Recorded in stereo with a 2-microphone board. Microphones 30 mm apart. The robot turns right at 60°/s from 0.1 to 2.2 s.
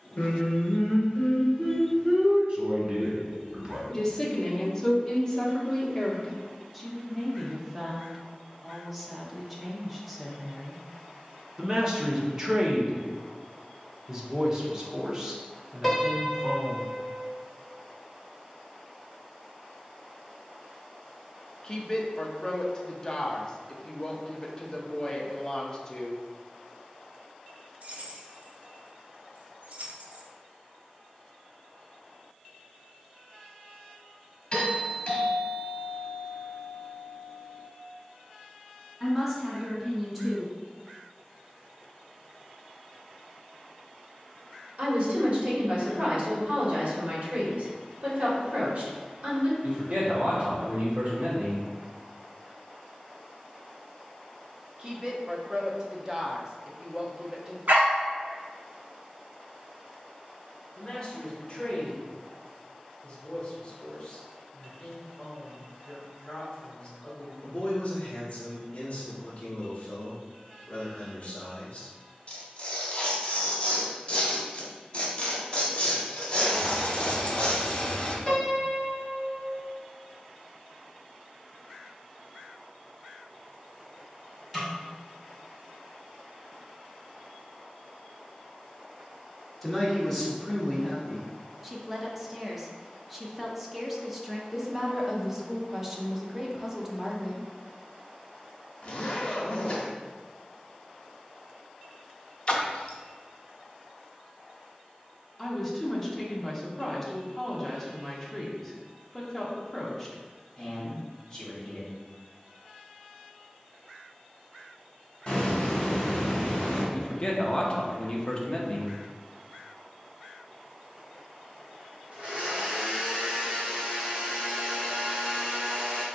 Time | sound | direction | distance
0.2 | singing | 60° left | 1.0 m
2.5 | a man speaking | 35° right (ahead or behind) | 1.2 m
3.9 | a woman speaking | 20° left (ahead or behind) | 1.0 m
6.7 | a woman speaking | centre (ahead or behind) | 0.8 m
11.6 | a man speaking | 25° right (ahead or behind) | 0.8 m
15.8 | a piano | centre (ahead or behind) | 0.7 m
21.6 | a woman speaking | 25° left (ahead or behind) | 0.6 m
27.8 | keys jangling | 55° right (ahead or behind) | 0.8 m
34.5 | a doorbell | 40° left (ahead or behind) | 1.6 m
39.0 | a woman speaking | centre (ahead or behind) | 1.2 m
44.8 | a woman speaking | 50° right (ahead or behind) | 1.4 m
49.6 | a man speaking | 50° right (ahead or behind) | 1.3 m
54.8 | a woman speaking | 25° right (ahead or behind) | 0.7 m
57.7 | a dog barking | 75° right (ahead or behind) | 1.2 m
60.8 | a man speaking | 30° left (ahead or behind) | 1.5 m
67.4 | a man speaking | 40° left (ahead or behind) | 0.9 m
72.3 | tearing paper | 35° left (ahead or behind) | 1.3 m
76.6 | frying | 35° left (ahead or behind) | 1.0 m
78.3 | a piano | 25° left (ahead or behind) | 1.4 m
84.5 | a snare drum | 5° right (ahead or behind) | 1.8 m
89.6 | a man speaking | 5° left (ahead or behind) | 1.0 m
91.6 | a woman speaking | 10° right (ahead or behind) | 0.6 m
94.5 | a woman speaking | 10° right (ahead or behind) | 0.8 m
98.8 | a zipper | 40° left (ahead or behind) | 0.9 m
102.5 | a splash | 40° left (ahead or behind) | 0.6 m
105.4 | a woman speaking | 10° left (ahead or behind) | 0.9 m
110.6 | a man speaking | 20° left (ahead or behind) | 1.8 m
115.3 | a hiss | 30° left (ahead or behind) | 1.3 m
116.9 | a man speaking | 30° left (ahead or behind) | 0.7 m
122.1 | a blender | 40° right (ahead or behind) | 1.4 m